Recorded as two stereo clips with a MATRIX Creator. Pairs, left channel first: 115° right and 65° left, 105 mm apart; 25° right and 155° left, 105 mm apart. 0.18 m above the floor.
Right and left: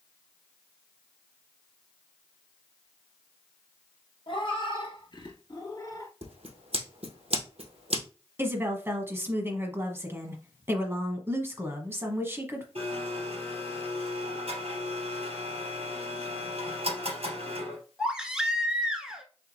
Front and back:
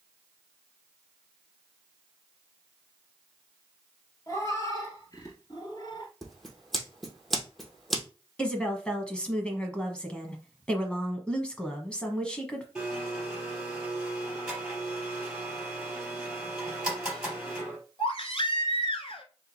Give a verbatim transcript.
Isabel fell to smoothing her gloves again. They were long, loose gloves on which she could...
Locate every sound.
4.3 s a cat meowing: 80° right, 1.7 m; by 6.1 s 55° right, 0.9 m
6.2 s scissors: 65° left, 2 m
8.4 s a woman speaking: 45° left, 1.1 m
12.8 s a blender: 75° left, 2.5 m
18.0 s a baby crying: 15° right, 1.0 m